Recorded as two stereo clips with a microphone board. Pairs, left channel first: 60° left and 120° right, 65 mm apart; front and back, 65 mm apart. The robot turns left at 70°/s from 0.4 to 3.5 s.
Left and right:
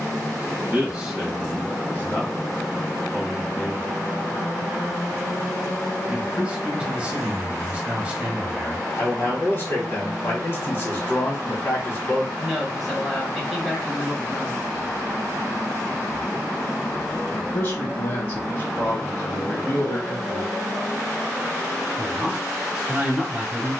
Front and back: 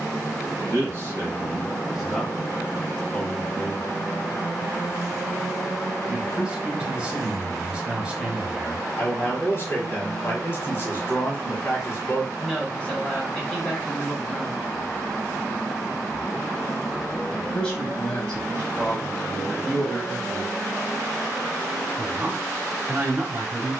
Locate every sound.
0.7 s a man speaking: 175° right, 1.3 m; by 3.9 s 10° right, 1.3 m
6.1 s a man speaking: 140° right, 0.9 m
9.0 s a man speaking: 30° left, 1.2 m
12.4 s a man speaking: 30° right, 1.0 m
17.3 s a man speaking: 65° left, 1.1 m
22.0 s a man speaking: 170° left, 1.4 m